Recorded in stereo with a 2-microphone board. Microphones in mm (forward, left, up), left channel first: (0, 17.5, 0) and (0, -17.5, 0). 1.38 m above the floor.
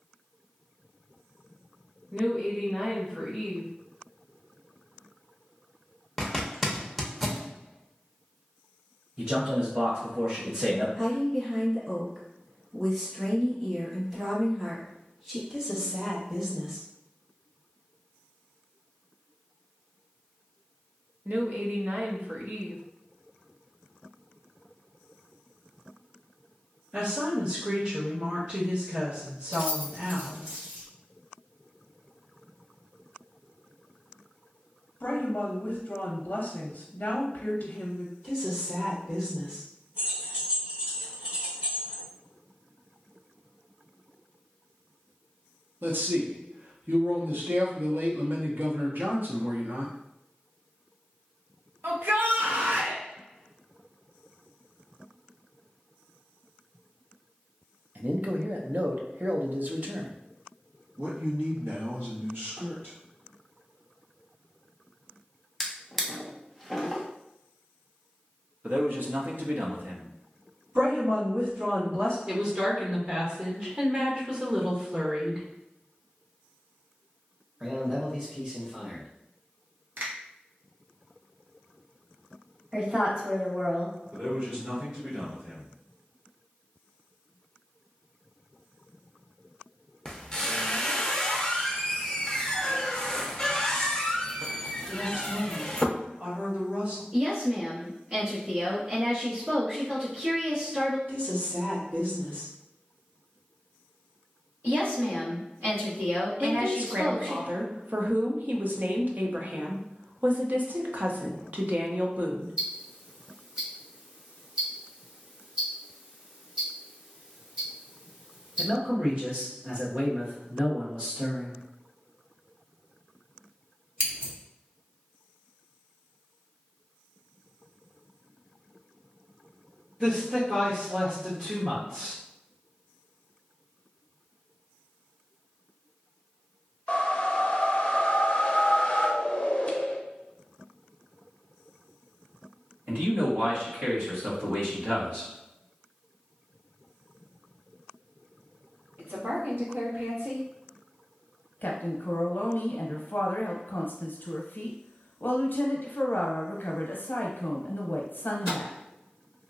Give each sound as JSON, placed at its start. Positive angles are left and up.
{"t": 2.1, "sound": "a woman speaking", "side_deg": -10, "distance_m": 1.0}
{"t": 6.2, "sound": "a zipper", "side_deg": -5, "distance_m": 0.7}
{"t": 9.2, "sound": "a man speaking", "side_deg": -40, "distance_m": 1.0}
{"t": 11.0, "sound": "a woman speaking", "side_deg": -15, "distance_m": 1.3}
{"t": 15.5, "sound": "a woman speaking", "side_deg": -15, "distance_m": 1.0}
{"t": 21.2, "sound": "a woman speaking", "side_deg": -55, "distance_m": 0.6}
{"t": 26.9, "sound": "a woman speaking", "side_deg": -40, "distance_m": 1.7}
{"t": 29.5, "sound": "keys jangling", "side_deg": -65, "distance_m": 1.5}
{"t": 35.0, "sound": "a woman speaking", "side_deg": 55, "distance_m": 0.6}
{"t": 38.2, "sound": "a woman speaking", "side_deg": -25, "distance_m": 0.8}
{"t": 40.0, "sound": "keys jangling", "side_deg": -40, "distance_m": 1.0}
{"t": 45.8, "sound": "a man speaking", "side_deg": -70, "distance_m": 0.8}
{"t": 51.8, "sound": "a shout", "side_deg": -80, "distance_m": 0.6}
{"t": 58.0, "sound": "a man speaking", "side_deg": -55, "distance_m": 0.5}
{"t": 61.0, "sound": "a man speaking", "side_deg": -75, "distance_m": 1.6}
{"t": 65.6, "sound": "a drawer", "side_deg": -5, "distance_m": 0.6}
{"t": 68.6, "sound": "a man speaking", "side_deg": -60, "distance_m": 0.7}
{"t": 70.8, "sound": "a woman speaking", "side_deg": -75, "distance_m": 1.5}
{"t": 72.3, "sound": "a woman speaking", "side_deg": -30, "distance_m": 1.0}
{"t": 77.6, "sound": "a man speaking", "side_deg": -25, "distance_m": 1.2}
{"t": 80.0, "sound": "a finger snap", "side_deg": -80, "distance_m": 0.9}
{"t": 82.7, "sound": "a woman speaking", "side_deg": -30, "distance_m": 1.8}
{"t": 84.1, "sound": "a man speaking", "side_deg": -40, "distance_m": 1.6}
{"t": 90.0, "sound": "a squeak", "side_deg": 15, "distance_m": 0.5}
{"t": 94.9, "sound": "a woman speaking", "side_deg": -50, "distance_m": 1.7}
{"t": 97.1, "sound": "a woman speaking", "side_deg": -35, "distance_m": 1.4}
{"t": 101.1, "sound": "a woman speaking", "side_deg": -60, "distance_m": 1.5}
{"t": 104.6, "sound": "a woman speaking", "side_deg": -75, "distance_m": 1.4}
{"t": 106.4, "sound": "a woman speaking", "side_deg": -55, "distance_m": 0.6}
{"t": 112.6, "sound": "ticking", "side_deg": -30, "distance_m": 1.2}
{"t": 118.6, "sound": "a man speaking", "side_deg": -40, "distance_m": 1.3}
{"t": 124.0, "sound": "scissors", "side_deg": -60, "distance_m": 0.9}
{"t": 130.0, "sound": "a man speaking", "side_deg": -30, "distance_m": 0.9}
{"t": 136.9, "sound": "a whoosh", "side_deg": 35, "distance_m": 0.6}
{"t": 142.9, "sound": "a man speaking", "side_deg": -70, "distance_m": 1.4}
{"t": 149.0, "sound": "a woman speaking", "side_deg": -70, "distance_m": 1.0}
{"t": 151.6, "sound": "a woman speaking", "side_deg": 60, "distance_m": 0.7}
{"t": 158.5, "sound": "a microwave", "side_deg": -75, "distance_m": 1.6}